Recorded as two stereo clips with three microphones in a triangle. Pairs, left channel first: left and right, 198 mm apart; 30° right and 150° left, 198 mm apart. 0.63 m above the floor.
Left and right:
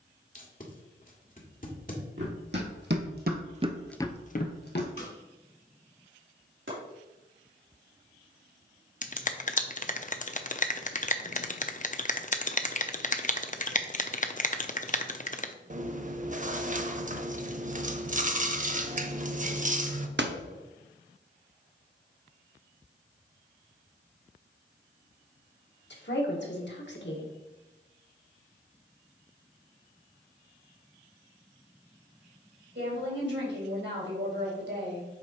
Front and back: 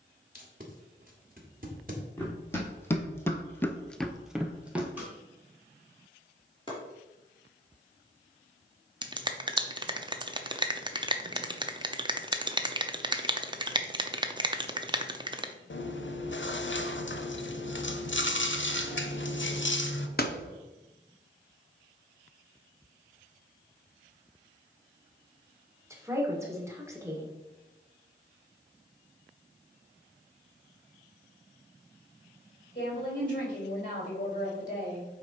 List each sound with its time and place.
0.3 s tape being pulled: 125° left, 1.6 m
2.2 s running footsteps: 110° right, 2.5 m; by 4.9 s 65° left, 1.5 m
5.0 s a snare drum: 70° left, 3 m
6.7 s chopping: 95° right, 3 m
9.0 s a finger snap: 100° left, 0.6 m
15.7 s chewing: 40° right, 0.7 m
20.2 s a door slam: 65° right, 0.7 m
25.9 s a woman speaking: 75° left, 1.7 m
32.8 s a woman speaking: 75° right, 3.5 m